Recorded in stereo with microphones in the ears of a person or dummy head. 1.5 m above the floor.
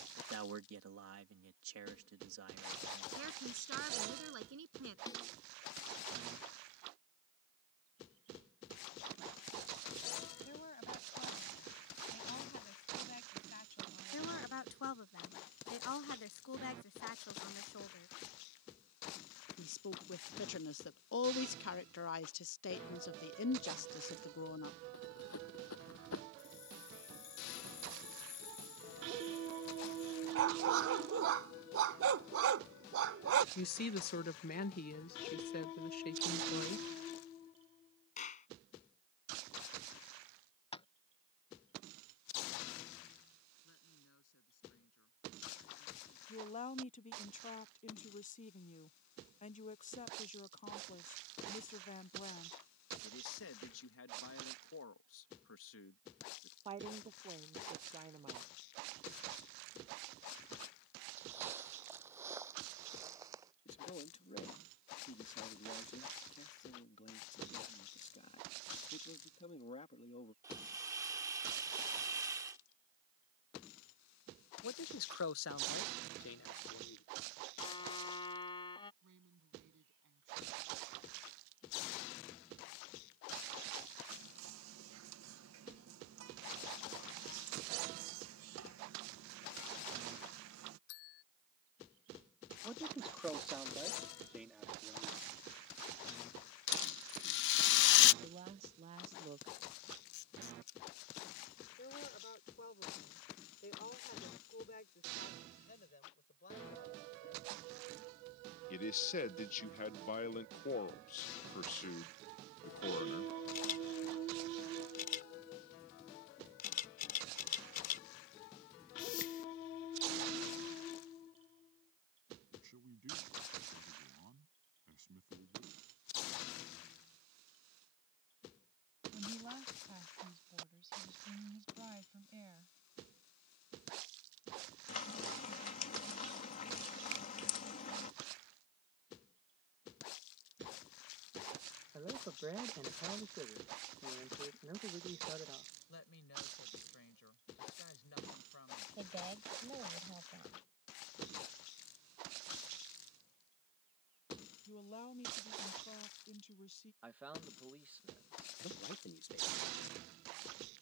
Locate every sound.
0.2 s a man speaking: 85° right
3.1 s a woman speaking: 75° right (ahead or behind)
5.1 s a snare drum: 25° left (ahead or behind)
10.4 s a woman speaking: 50° left (ahead or behind)
14.1 s a woman speaking: 65° left (ahead or behind)
19.6 s a woman speaking: 70° left (ahead or behind)
24.9 s running footsteps: 80° left; by 26.3 s 75° left (ahead or behind)
26.4 s keys jangling: 75° left (ahead or behind)
30.4 s a dog barking: 70° right (ahead or behind)
33.5 s a woman speaking: 50° left (ahead or behind)
38.2 s a clap: 50° left (ahead or behind)
40.7 s tapping: 25° left (ahead or behind)
43.6 s a woman speaking: 75° left (ahead or behind)
46.3 s a woman speaking: 35° left (ahead or behind)
53.0 s a man speaking: 75° left (ahead or behind)
56.6 s a woman speaking: 35° right (ahead or behind)
61.2 s footsteps: 5° right (ahead or behind); by 63.5 s 15° right (ahead or behind)
63.6 s a man speaking: 35° left (ahead or behind)
70.4 s a hiss: 20° right (ahead or behind)
74.6 s a man speaking: 80° left
77.6 s a violin: 25° left (ahead or behind)
79.0 s a woman speaking: 70° right (ahead or behind)
84.1 s whispering: 85° right
90.9 s a bell: 65° left (ahead or behind)
92.6 s a man speaking: 5° right (ahead or behind)
96.7 s a rattle: 70° left (ahead or behind)
98.2 s a woman speaking: 30° right (ahead or behind)
99.8 s a camera shutter: 65° left (ahead or behind)
101.8 s a woman speaking: 55° left (ahead or behind)
105.6 s a man speaking: 50° left (ahead or behind)
108.7 s a man speaking: 50° left (ahead or behind)
113.5 s a camera shutter: 55° left (ahead or behind)
119.0 s a whoosh: 50° left (ahead or behind)
122.5 s a man speaking: 65° right (ahead or behind)
129.1 s a woman speaking: 20° right (ahead or behind)
134.9 s frying: 35° left (ahead or behind)
137.1 s a finger snap: 65° right (ahead or behind)
141.9 s a man speaking: 20° right (ahead or behind)
145.9 s a woman speaking: 75° left (ahead or behind)
149.0 s a woman speaking: 30° right (ahead or behind)
154.7 s a woman speaking: 40° left (ahead or behind)
157.0 s a man speaking: 10° right (ahead or behind)
158.6 s a man speaking: 45° left (ahead or behind)